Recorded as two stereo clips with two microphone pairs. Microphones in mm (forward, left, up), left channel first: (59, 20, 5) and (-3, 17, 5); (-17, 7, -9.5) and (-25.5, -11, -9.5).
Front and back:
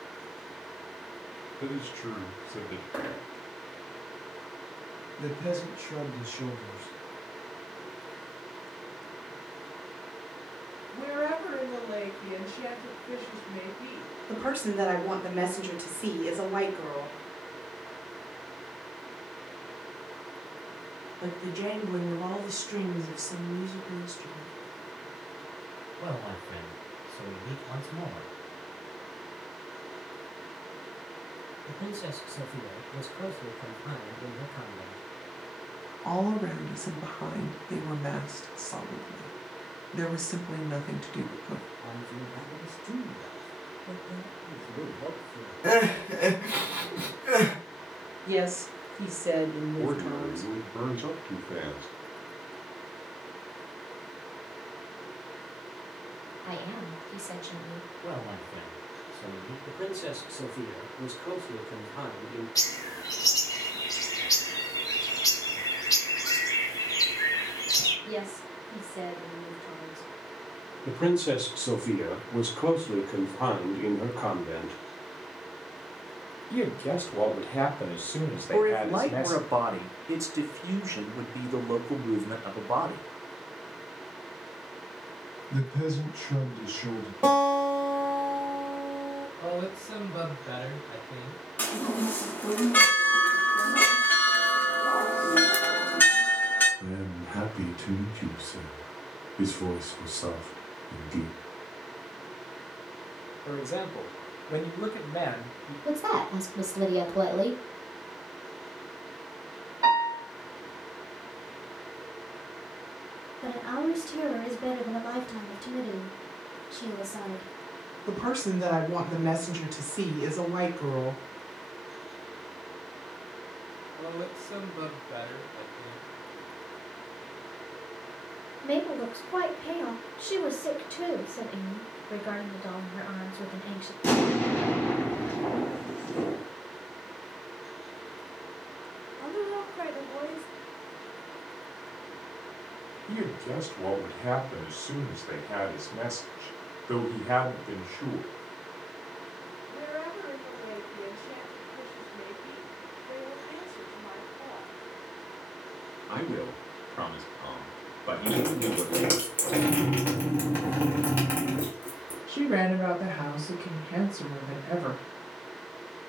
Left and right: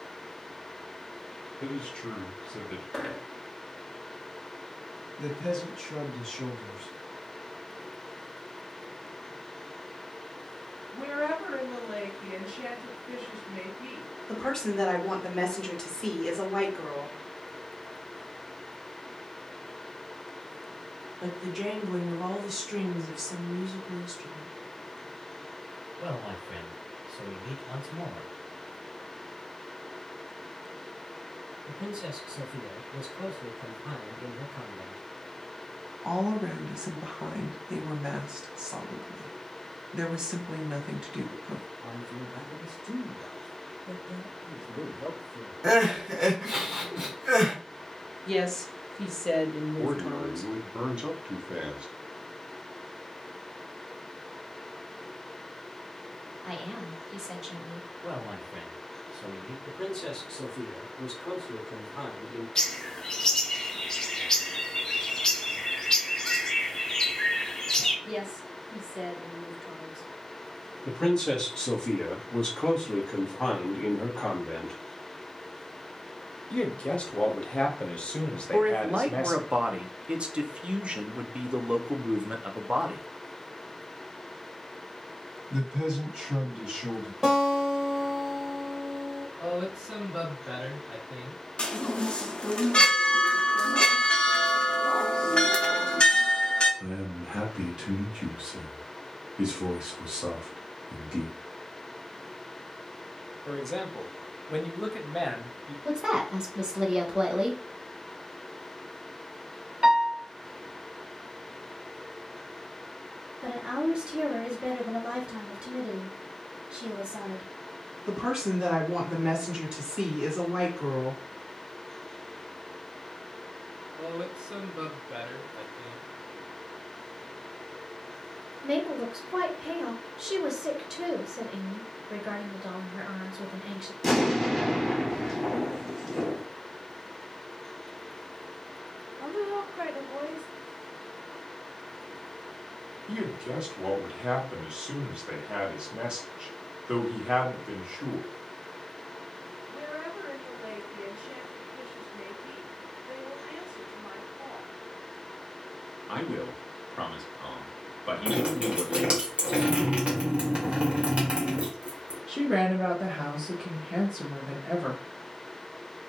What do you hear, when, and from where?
1.6 s a man speaking: 50° left, 0.7 m
2.9 s a dropped coin: 125° left, 1.1 m
5.2 s a man speaking: 125° left, 1.6 m
10.9 s a woman speaking: 165° right, 1.3 m
14.3 s a woman speaking: 120° left, 0.9 m
21.2 s a woman speaking: 160° left, 1.2 m
26.0 s a man speaking: 160° right, 1.6 m
31.7 s a man speaking: 160° right, 1.7 m
36.0 s a woman speaking: 75° right, 0.8 m
41.8 s a man speaking: 175° right, 0.9 m
45.6 s crying: 155° right, 1.2 m
48.3 s a woman speaking: 140° left, 0.5 m
49.8 s a man speaking: 115° right, 0.5 m
56.4 s a woman speaking: 165° left, 1.1 m
58.0 s a man speaking: straight behind, 1.1 m
59.6 s a man speaking: 130° left, 1.1 m
62.5 s a bird: 5° left, 0.6 m
68.0 s a woman speaking: straight behind, 0.9 m
70.8 s a man speaking: 115° left, 1.2 m
76.5 s a man speaking: 60° left, 0.7 m
78.5 s a man speaking: 145° right, 0.5 m
85.5 s a man speaking: 160° right, 1.8 m
87.2 s a guitar: 150° right, 1.3 m
89.4 s a man speaking: 165° right, 1.8 m
91.6 s a chime: 55° left, 0.5 m
96.8 s a man speaking: 160° right, 1.0 m
103.5 s a man speaking: 15° right, 0.6 m
105.8 s a woman speaking: 165° right, 0.8 m
109.8 s a piano: 165° right, 0.6 m
113.4 s a woman speaking: 85° right, 1.1 m
118.1 s a woman speaking: 165° right, 1.7 m
124.0 s a man speaking: 150° right, 0.6 m
128.6 s a woman speaking: 55° right, 0.5 m
134.0 s an explosion: 30° right, 0.9 m
139.2 s a woman speaking: 125° right, 0.6 m
143.1 s a man speaking: 150° right, 1.1 m
149.7 s a woman speaking: 145° right, 1.2 m
156.1 s a man speaking: 150° left, 0.9 m
158.2 s dripping: 125° right, 1.2 m
162.3 s a woman speaking: 175° right, 0.7 m